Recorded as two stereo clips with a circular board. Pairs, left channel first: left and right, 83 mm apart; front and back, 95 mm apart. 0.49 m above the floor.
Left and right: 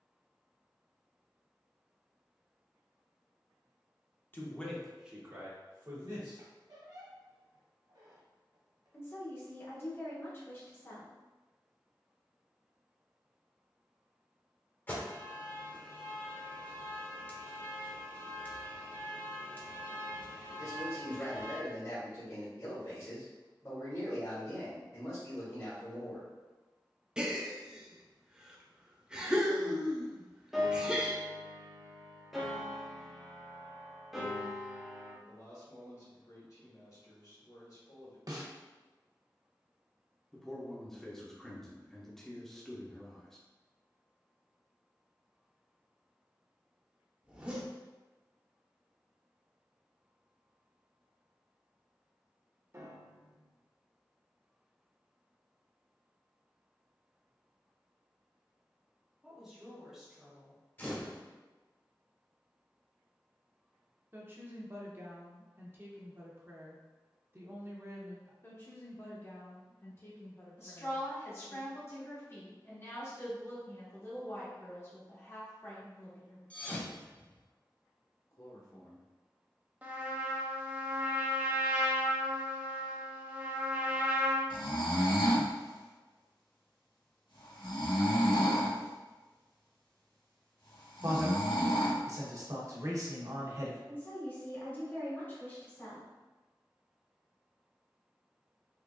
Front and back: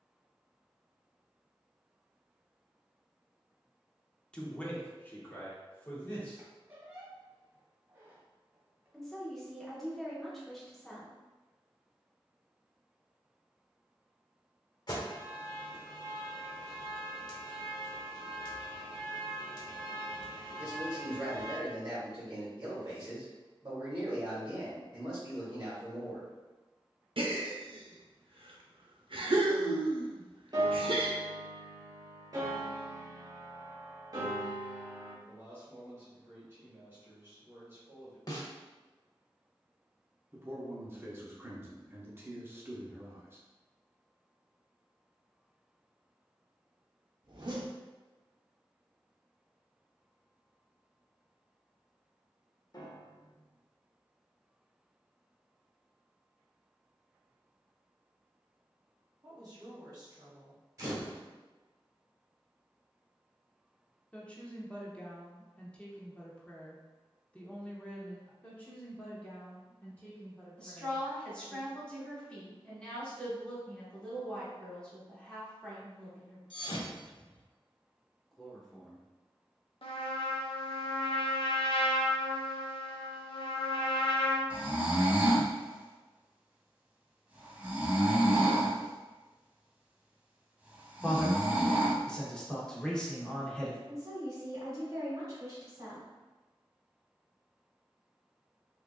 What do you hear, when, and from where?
4.3 s a man speaking: 70° left, 0.8 m; by 6.4 s 65° right, 1.3 m
6.4 s a squeak: 115° right, 1.5 m
8.9 s a woman speaking: 85° left, 0.8 m
14.9 s an alarm: 30° left, 1.1 m
20.6 s a man speaking: 120° left, 1.7 m
27.2 s a gasp: 165° right, 0.6 m
30.5 s a piano: 175° right, 0.8 m
35.3 s a man speaking: 120° left, 1.8 m
38.3 s a snare drum: 50° right, 0.8 m
40.3 s a man speaking: 170° left, 0.8 m
47.2 s a zipper: 160° right, 0.8 m
52.7 s a piano: 40° right, 0.7 m
59.2 s a woman speaking: 170° right, 1.2 m
60.8 s a camera shutter: 145° left, 1.2 m
64.1 s a woman speaking: 65° right, 0.7 m
68.4 s a woman speaking: 60° left, 0.8 m
70.6 s a woman speaking: 70° left, 1.3 m
76.5 s a thud: 20° left, 1.0 m
78.3 s a man speaking: 85° left, 1.0 m
79.8 s a trumpet: 20° right, 0.6 m
84.5 s snoring: 105° left, 0.7 m
91.0 s a man speaking: 80° right, 0.9 m
93.9 s a woman speaking: 145° left, 1.5 m